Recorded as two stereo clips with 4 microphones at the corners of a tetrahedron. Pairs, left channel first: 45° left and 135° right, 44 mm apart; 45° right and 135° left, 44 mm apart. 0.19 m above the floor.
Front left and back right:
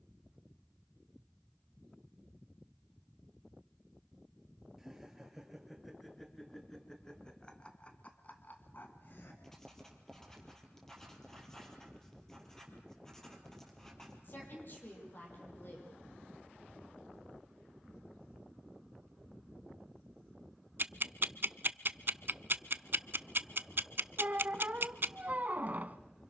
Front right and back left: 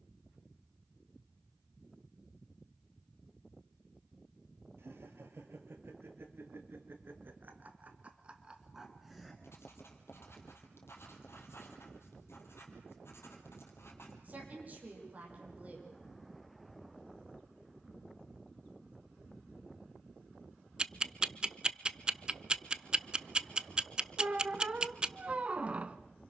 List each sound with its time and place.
4.8 s laughter: 145° left, 4 m; by 9.3 s 40° left, 2 m
9.4 s writing: 30° right, 3.5 m
14.2 s a woman speaking: 85° left, 7.5 m
20.8 s ticking: 155° right, 0.5 m
24.2 s a squeak: 175° right, 0.8 m